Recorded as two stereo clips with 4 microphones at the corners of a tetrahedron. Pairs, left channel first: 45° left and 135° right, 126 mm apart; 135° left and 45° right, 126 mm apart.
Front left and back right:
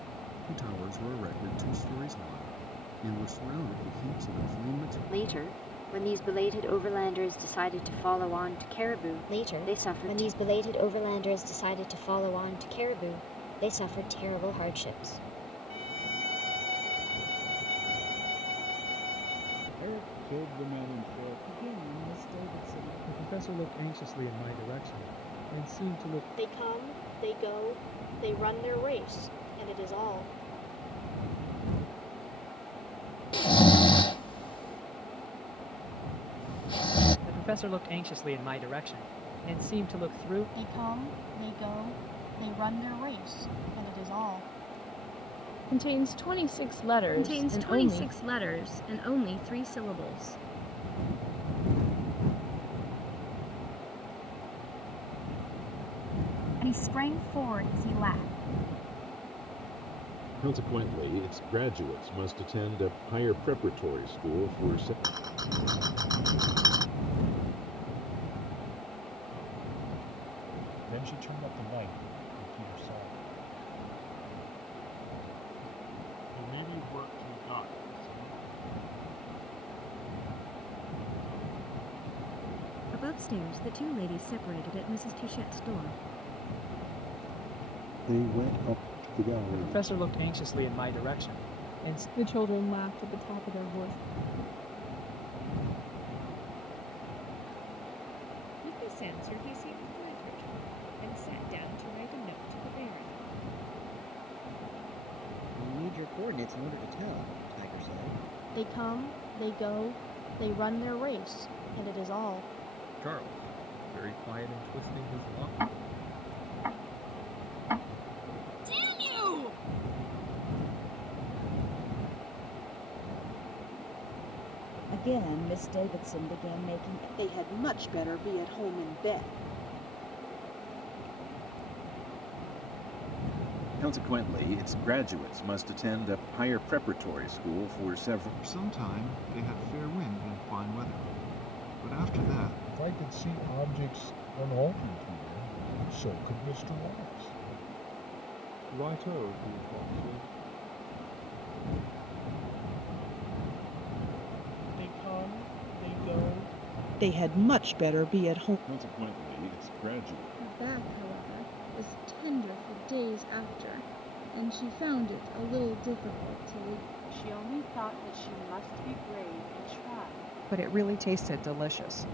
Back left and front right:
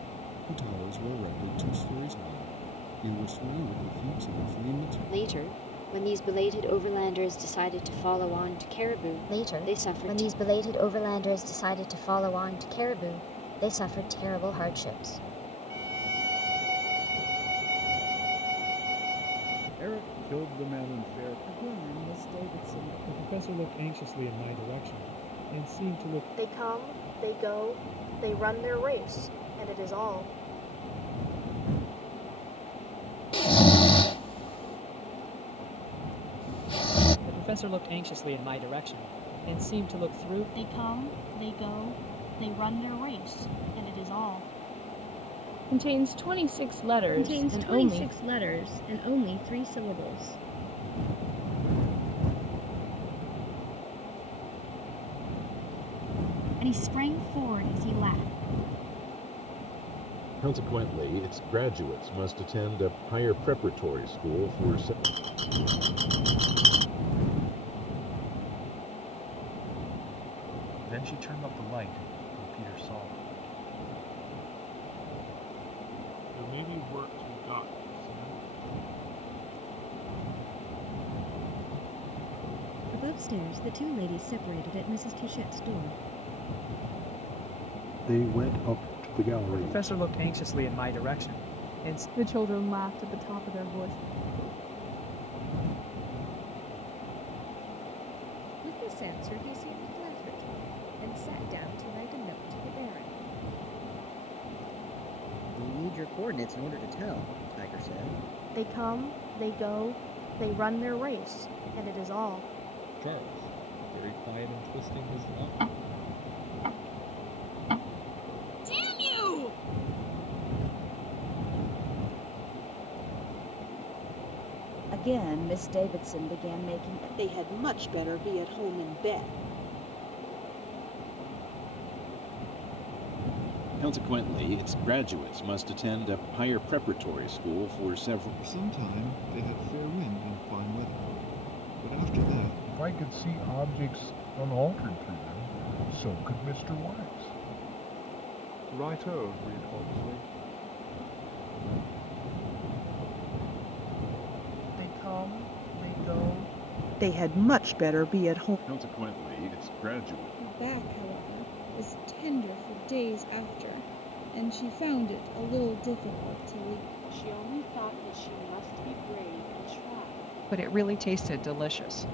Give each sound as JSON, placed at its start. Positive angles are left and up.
{"t": 0.5, "sound": "a man speaking", "azimuth_deg": -75}
{"t": 5.1, "sound": "a woman speaking", "azimuth_deg": 120}
{"t": 9.3, "sound": "a woman speaking", "azimuth_deg": 75}
{"t": 15.7, "sound": "a violin", "azimuth_deg": -105}
{"t": 19.8, "sound": "a man speaking", "azimuth_deg": -110}
{"t": 21.5, "sound": "a woman speaking", "azimuth_deg": -110}
{"t": 23.1, "sound": "a man speaking", "azimuth_deg": -15}
{"t": 26.4, "sound": "a woman speaking", "azimuth_deg": 20}
{"t": 33.3, "sound": "snoring", "azimuth_deg": 95}
{"t": 37.3, "sound": "a man speaking", "azimuth_deg": -55}
{"t": 40.5, "sound": "a woman speaking", "azimuth_deg": 170}
{"t": 45.7, "sound": "a woman speaking", "azimuth_deg": -5}
{"t": 47.2, "sound": "a woman speaking", "azimuth_deg": -40}
{"t": 56.6, "sound": "a woman speaking", "azimuth_deg": -25}
{"t": 60.4, "sound": "a man speaking", "azimuth_deg": -95}
{"t": 65.0, "sound": "a rattle", "azimuth_deg": -75}
{"t": 70.9, "sound": "a man speaking", "azimuth_deg": -125}
{"t": 76.3, "sound": "a man speaking", "azimuth_deg": -5}
{"t": 82.9, "sound": "a woman speaking", "azimuth_deg": -35}
{"t": 88.1, "sound": "a man speaking", "azimuth_deg": -145}
{"t": 89.5, "sound": "a man speaking", "azimuth_deg": 85}
{"t": 92.2, "sound": "a woman speaking", "azimuth_deg": 15}
{"t": 98.6, "sound": "a woman speaking", "azimuth_deg": 20}
{"t": 105.5, "sound": "a man speaking", "azimuth_deg": -160}
{"t": 108.5, "sound": "a woman speaking", "azimuth_deg": 10}
{"t": 113.0, "sound": "a man speaking", "azimuth_deg": -60}
{"t": 115.6, "sound": "ticking", "azimuth_deg": -65}
{"t": 118.7, "sound": "a shout", "azimuth_deg": 180}
{"t": 124.9, "sound": "a woman speaking", "azimuth_deg": 40}
{"t": 127.2, "sound": "a woman speaking", "azimuth_deg": -5}
{"t": 133.8, "sound": "a man speaking", "azimuth_deg": -70}
{"t": 138.4, "sound": "a man speaking", "azimuth_deg": -50}
{"t": 142.7, "sound": "a man speaking", "azimuth_deg": 55}
{"t": 148.7, "sound": "a man speaking", "azimuth_deg": -125}
{"t": 154.8, "sound": "a woman speaking", "azimuth_deg": 20}
{"t": 157.0, "sound": "a woman speaking", "azimuth_deg": -110}
{"t": 158.7, "sound": "a man speaking", "azimuth_deg": -125}
{"t": 160.4, "sound": "a woman speaking", "azimuth_deg": 175}
{"t": 167.1, "sound": "a woman speaking", "azimuth_deg": 125}
{"t": 170.5, "sound": "a woman speaking", "azimuth_deg": -145}